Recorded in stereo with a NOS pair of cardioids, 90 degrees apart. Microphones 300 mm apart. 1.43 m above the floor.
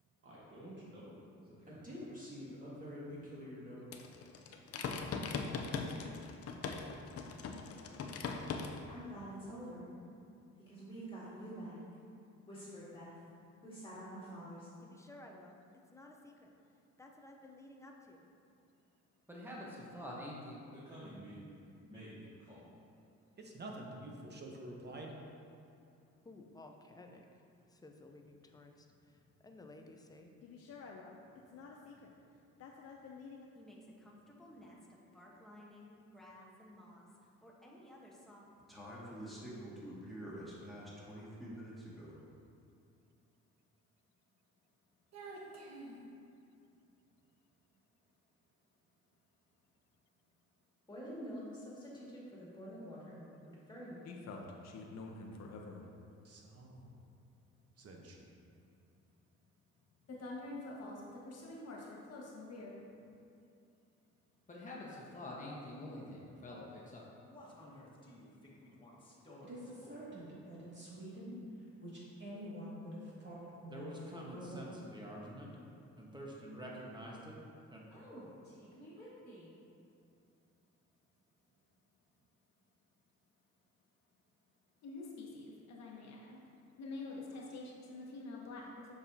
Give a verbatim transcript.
I don't know. I did receive a very peculiar note. I'm glad it's over, because we've got you back, whispered Beth, who sat on her father's knee. Sure I will. It's not a secret. That's what I've been leading up to. But habits of thought ain't the... Becoming me may call. It's nothing to you, the chauffeur replied. Ooh, organic, says the leading tourist. And the ladies say, you be sure I will. It's not a secret. That's what I've been leading. He makes a comfortable nest of bark lining, grass, and moss, or any other soft... Time for the signal to appear has passed twenty-three minutes ago. Boiling milk substituted for the boiling water would very... He felt she had known him forever. So, said she. The thundering footfalls of the pursuing horse were close in the rear. But habits of thought ain't the only thing a fellow picks up. What on earth do you think we want stories? It is certain that in Sweden, which anyone would have thought... There was common sense in the argument, and Thurston recognized it, and... Oh, take me with thee. In this species, as I may add, the male is testaceous and the female black.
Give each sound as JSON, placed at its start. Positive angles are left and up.
{"t": 0.2, "sound": "a man speaking", "azimuth_deg": -50, "distance_m": 1.4}
{"t": 1.7, "sound": "a woman speaking", "azimuth_deg": -25, "distance_m": 2.0}
{"t": 3.9, "sound": "a rattle", "azimuth_deg": 50, "distance_m": 0.6}
{"t": 8.9, "sound": "a woman speaking", "azimuth_deg": 15, "distance_m": 1.9}
{"t": 14.8, "sound": "a woman speaking", "azimuth_deg": 10, "distance_m": 0.7}
{"t": 19.3, "sound": "a man speaking", "azimuth_deg": -5, "distance_m": 1.0}
{"t": 20.7, "sound": "a man speaking", "azimuth_deg": -20, "distance_m": 2.0}
{"t": 23.4, "sound": "a man speaking", "azimuth_deg": -35, "distance_m": 1.0}
{"t": 26.2, "sound": "a woman speaking", "azimuth_deg": 15, "distance_m": 0.5}
{"t": 30.4, "sound": "a woman speaking", "azimuth_deg": 55, "distance_m": 0.6}
{"t": 33.5, "sound": "a woman speaking", "azimuth_deg": 0, "distance_m": 1.1}
{"t": 38.6, "sound": "a man speaking", "azimuth_deg": 0, "distance_m": 2.0}
{"t": 45.1, "sound": "a child speaking", "azimuth_deg": -65, "distance_m": 1.2}
{"t": 50.9, "sound": "a woman speaking", "azimuth_deg": 15, "distance_m": 2.0}
{"t": 54.0, "sound": "a man speaking", "azimuth_deg": 60, "distance_m": 1.0}
{"t": 56.2, "sound": "a man speaking", "azimuth_deg": -55, "distance_m": 1.0}
{"t": 60.1, "sound": "a woman speaking", "azimuth_deg": 55, "distance_m": 1.7}
{"t": 64.5, "sound": "a man speaking", "azimuth_deg": 25, "distance_m": 1.2}
{"t": 67.3, "sound": "a man speaking", "azimuth_deg": 15, "distance_m": 1.6}
{"t": 69.4, "sound": "a woman speaking", "azimuth_deg": -40, "distance_m": 2.0}
{"t": 73.7, "sound": "a man speaking", "azimuth_deg": -15, "distance_m": 1.2}
{"t": 77.9, "sound": "a woman speaking", "azimuth_deg": 10, "distance_m": 1.9}
{"t": 84.8, "sound": "a woman speaking", "azimuth_deg": 60, "distance_m": 1.2}